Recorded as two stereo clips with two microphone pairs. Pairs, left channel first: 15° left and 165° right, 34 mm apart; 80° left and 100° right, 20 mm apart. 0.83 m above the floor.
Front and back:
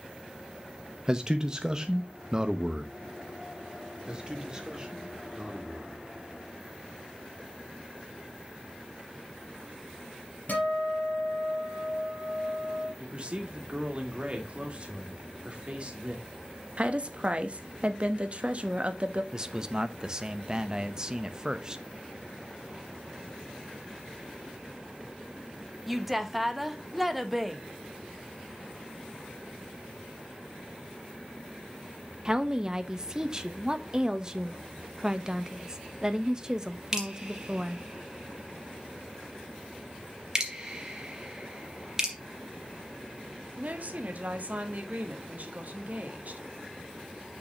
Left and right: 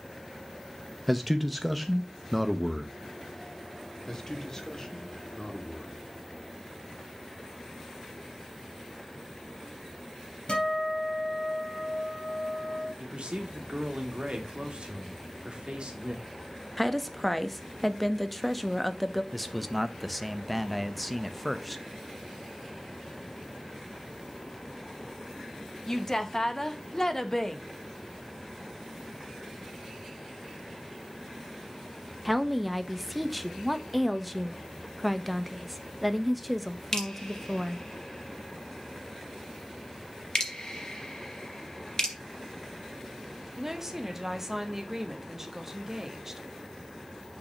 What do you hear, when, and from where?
1.1 s a man speaking: 150° left, 0.8 m
4.1 s a man speaking: 130° left, 1.8 m
10.5 s a guitar: 45° left, 4 m
13.0 s a man speaking: 115° right, 2 m
16.8 s a woman speaking: 155° left, 0.9 m
19.3 s a man speaking: 150° left, 0.7 m
25.9 s a woman speaking: 110° left, 1.1 m
32.2 s a woman speaking: 155° left, 0.8 m
36.9 s dripping: 125° left, 2.5 m
43.6 s a woman speaking: straight behind, 1.4 m